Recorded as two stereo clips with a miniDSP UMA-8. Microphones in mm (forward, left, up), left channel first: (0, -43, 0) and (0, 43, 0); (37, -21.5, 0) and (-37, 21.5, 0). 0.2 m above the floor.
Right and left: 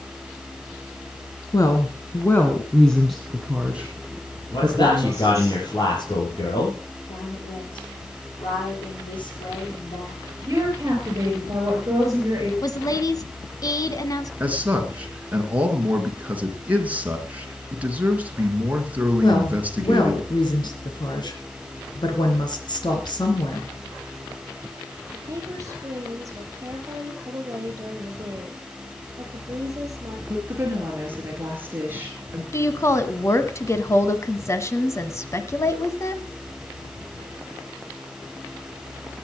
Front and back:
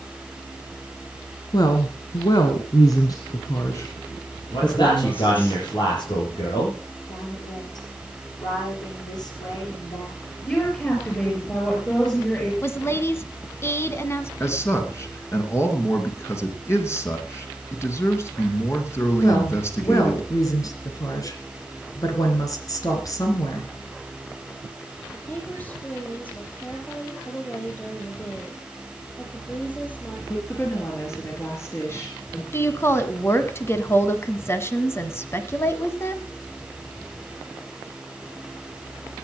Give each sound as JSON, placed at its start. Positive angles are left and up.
{"t": 1.5, "sound": "a woman speaking", "azimuth_deg": -55, "distance_m": 1.8}
{"t": 4.5, "sound": "a man speaking", "azimuth_deg": -60, "distance_m": 6.0}
{"t": 7.1, "sound": "a woman speaking", "azimuth_deg": -70, "distance_m": 7.5}
{"t": 10.5, "sound": "a woman speaking", "azimuth_deg": 35, "distance_m": 4.5}
{"t": 12.6, "sound": "a woman speaking", "azimuth_deg": -75, "distance_m": 1.3}
{"t": 14.4, "sound": "a man speaking", "azimuth_deg": 20, "distance_m": 3.0}
{"t": 19.2, "sound": "a woman speaking", "azimuth_deg": -70, "distance_m": 3.5}
{"t": 25.1, "sound": "a woman speaking", "azimuth_deg": 40, "distance_m": 6.5}
{"t": 30.3, "sound": "a woman speaking", "azimuth_deg": 25, "distance_m": 3.5}
{"t": 32.5, "sound": "a woman speaking", "azimuth_deg": -65, "distance_m": 1.3}